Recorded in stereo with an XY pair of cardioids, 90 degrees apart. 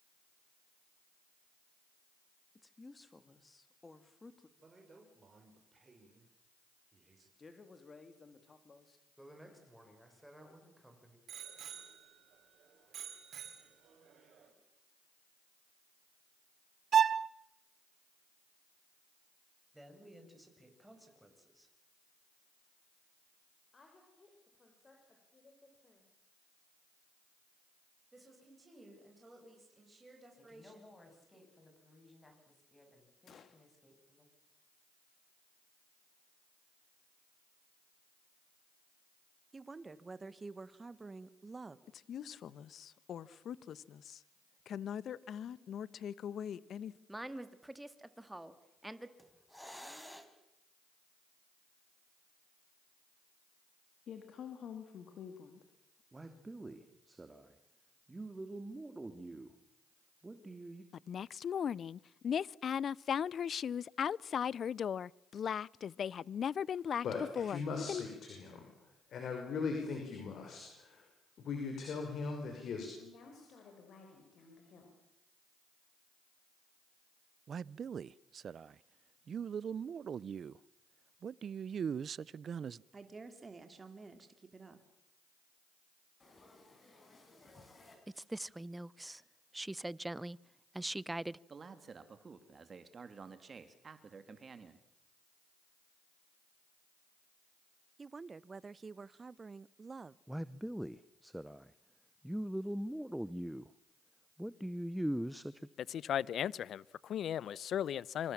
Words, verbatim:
It's usefulness or fruitless. But I don't mind the pain, he hastened. Deirdre was raised on the topmost. So the next morning I set out with a company. Then we anticipate consequences. I have hit upon such a beautiful plan. This was continued until at least in sheer desperation. Taking no more escape from the Parisian atmosphere than the fish can escape from the... He wondered whether he were harboring love. Its usefulness or fruitlessness can neither add nor take away anything. Mine was the prettiest of the whole, and the... He had come home from Cleveland. Why, Billy, said I, you little mortal you. What do you... But next morning, Miss Anna found her shoes outside her door, blacked as they had never been blacked but before. You must the... speak to him, and I really think you must. Will you tell him that he has... He now started the wagon down the hill. Why, Billy, said I, you little mortal you. What do you use such a gun as... I dare say I shall manage to keep it up. It's this way, Noakes, she said gently, as she guided. The lad set up a hoop as they started on the chase after their companion. He wondered whether he were harboring love. Why, Billy, said I, you little mortal you. What do you use such a... Betsy tried to answer him, for Queen Anne was surly and silent.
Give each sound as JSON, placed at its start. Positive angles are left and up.
{"t": 2.5, "sound": "a woman speaking", "azimuth_deg": 20, "distance_m": 3.0}
{"t": 4.6, "sound": "a man speaking", "azimuth_deg": -30, "distance_m": 6.0}
{"t": 7.4, "sound": "a man speaking", "azimuth_deg": 35, "distance_m": 3.0}
{"t": 9.2, "sound": "a man speaking", "azimuth_deg": -5, "distance_m": 7.0}
{"t": 11.3, "sound": "a bicycle bell", "azimuth_deg": -70, "distance_m": 6.0}
{"t": 16.9, "sound": "a violin", "azimuth_deg": -60, "distance_m": 0.7}
{"t": 19.7, "sound": "a man speaking", "azimuth_deg": -10, "distance_m": 7.5}
{"t": 23.7, "sound": "a woman speaking", "azimuth_deg": 35, "distance_m": 5.5}
{"t": 28.1, "sound": "a woman speaking", "azimuth_deg": -20, "distance_m": 8.5}
{"t": 30.4, "sound": "a woman speaking", "azimuth_deg": 20, "distance_m": 8.5}
{"t": 33.3, "sound": "a gunshot", "azimuth_deg": 60, "distance_m": 2.0}
{"t": 39.5, "sound": "a woman speaking", "azimuth_deg": -30, "distance_m": 1.7}
{"t": 41.9, "sound": "a woman speaking", "azimuth_deg": 65, "distance_m": 1.1}
{"t": 47.1, "sound": "a woman speaking", "azimuth_deg": -10, "distance_m": 2.5}
{"t": 49.2, "sound": "a hiss", "azimuth_deg": 5, "distance_m": 3.5}
{"t": 54.1, "sound": "a woman speaking", "azimuth_deg": 65, "distance_m": 2.5}
{"t": 56.1, "sound": "a man speaking", "azimuth_deg": -20, "distance_m": 2.5}
{"t": 60.9, "sound": "a woman speaking", "azimuth_deg": 55, "distance_m": 0.5}
{"t": 67.0, "sound": "a man speaking", "azimuth_deg": 65, "distance_m": 6.0}
{"t": 73.0, "sound": "a woman speaking", "azimuth_deg": 70, "distance_m": 6.0}
{"t": 77.5, "sound": "a man speaking", "azimuth_deg": -55, "distance_m": 0.7}
{"t": 82.9, "sound": "a woman speaking", "azimuth_deg": -30, "distance_m": 3.0}
{"t": 86.2, "sound": "frying", "azimuth_deg": 35, "distance_m": 7.0}
{"t": 88.1, "sound": "a woman speaking", "azimuth_deg": -15, "distance_m": 0.6}
{"t": 91.5, "sound": "a man speaking", "azimuth_deg": -45, "distance_m": 2.5}
{"t": 98.0, "sound": "a woman speaking", "azimuth_deg": -30, "distance_m": 0.8}
{"t": 100.3, "sound": "a man speaking", "azimuth_deg": -5, "distance_m": 0.7}
{"t": 105.8, "sound": "a man speaking", "azimuth_deg": 65, "distance_m": 0.7}